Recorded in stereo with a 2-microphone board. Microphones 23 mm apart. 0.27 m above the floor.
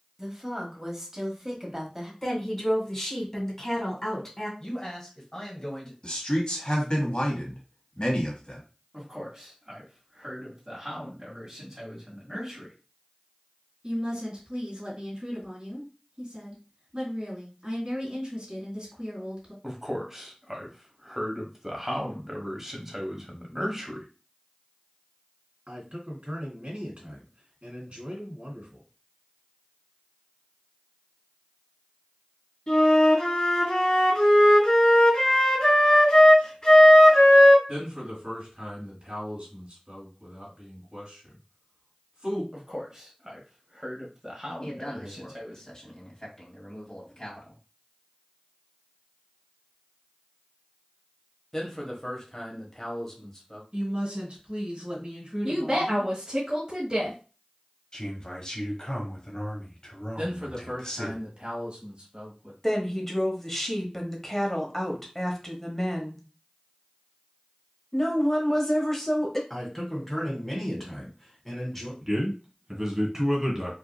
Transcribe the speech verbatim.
The fog was still thick about the... Then he drove the sheep and the cattle out after... You ask if I am going to... The streets have been widened, many of them. Of course, I've heard of the Hound ever since I was in the nursery. You mustn't please let me intrude upon you, he said. But really, I am very interested in this queer old... Of course, I've heard of the Hound ever since I was in the nursery. I took him turning many a time and enjoyed him wonderful. Then for the first time the talisman spoke without being questioned. Fool! Of course, I've heard of the Hound. He had done his work with session in effecting the removal of the capital. Then for the first time the talisman spoke. You mustn't please let me intrude. You bet I was tickled to death. She invites you to come with an army to Rome. Then for the first time the talisman spoke with... Then he drove the sheep and the cattle out after the men. No one was ever so... I took him turning many a time and enjoyed... Again, I visited two other doctors.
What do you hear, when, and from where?
0.2 s a woman speaking: 15° right (ahead or behind), 1.1 m
2.2 s a woman speaking: 15° left (ahead or behind), 1.6 m
4.6 s a man speaking: 30° left (ahead or behind), 1.7 m
6.0 s a man speaking: 45° left (ahead or behind), 2 m
8.9 s a man speaking: 30° right (ahead or behind), 2.0 m
13.8 s a woman speaking: 40° right (ahead or behind), 2.5 m
19.6 s a man speaking: 10° right (ahead or behind), 1.1 m
25.7 s a man speaking: 65° right (ahead or behind), 2.5 m
32.7 s a flute: 30° left (ahead or behind), 2.5 m
37.7 s a man speaking: 55° right (ahead or behind), 2.5 m
42.5 s a man speaking: 30° right (ahead or behind), 1.1 m
44.6 s a man speaking: 25° left (ahead or behind), 1.9 m
51.5 s a man speaking: 20° left (ahead or behind), 1.2 m
53.7 s a woman speaking: 55° right (ahead or behind), 2 m
55.4 s a woman speaking: 30° right (ahead or behind), 1.4 m
57.9 s a man speaking: 35° left (ahead or behind), 1.2 m
60.2 s a man speaking: 45° right (ahead or behind), 1.3 m
62.6 s a woman speaking: 15° left (ahead or behind), 1.0 m
67.9 s a woman speaking: 10° left (ahead or behind), 0.9 m
69.5 s a man speaking: 10° left (ahead or behind), 1.7 m
72.0 s a man speaking: 20° right (ahead or behind), 2.0 m